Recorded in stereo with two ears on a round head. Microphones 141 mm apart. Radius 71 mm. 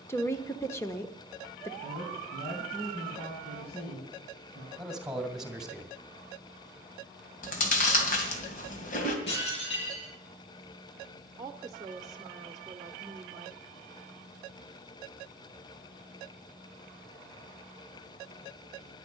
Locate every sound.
0.1 s a woman speaking: 15° left (ahead or behind), 0.9 m
1.8 s a man speaking: 45° left (ahead or behind), 3.5 m
4.8 s a man speaking: 5° right (ahead or behind), 2.5 m
7.4 s chewing: 55° left (ahead or behind), 2 m
9.3 s dishes clattering: 80° left, 9 m
11.4 s a woman speaking: 25° right (ahead or behind), 0.9 m